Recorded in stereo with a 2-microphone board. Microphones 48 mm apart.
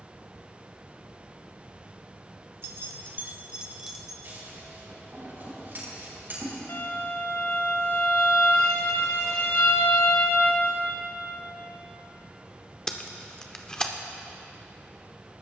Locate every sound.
2.6 s keys jangling: 70° right (ahead or behind), 1.2 m; by 4.1 s 5° right (ahead or behind), 2.0 m
4.2 s scissors: 45° right (ahead or behind), 5 m
6.7 s a violin: 80° left, 1.7 m
12.9 s tape being pulled: 15° left (ahead or behind), 0.9 m